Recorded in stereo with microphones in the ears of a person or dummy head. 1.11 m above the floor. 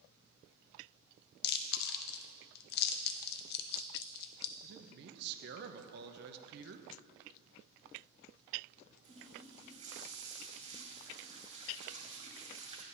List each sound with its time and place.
1.4 s chewing: 55° left (ahead or behind), 0.8 m
4.6 s a man speaking: 55° right (ahead or behind), 0.9 m
9.0 s a running tap: 35° right (ahead or behind), 1.6 m